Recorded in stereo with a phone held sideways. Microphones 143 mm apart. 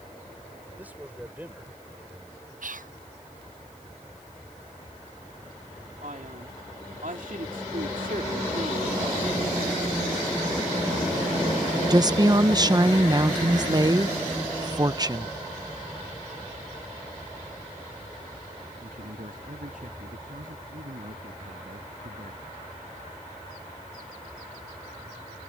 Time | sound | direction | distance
0.8 | a man speaking | 10° right (ahead or behind) | ?
2.6 | whispering | 65° right (ahead or behind) | ?
6.0 | a man speaking | 65° right (ahead or behind) | ?
11.9 | a woman speaking | 30° right (ahead or behind) | ?
18.8 | a man speaking | 65° right (ahead or behind) | ?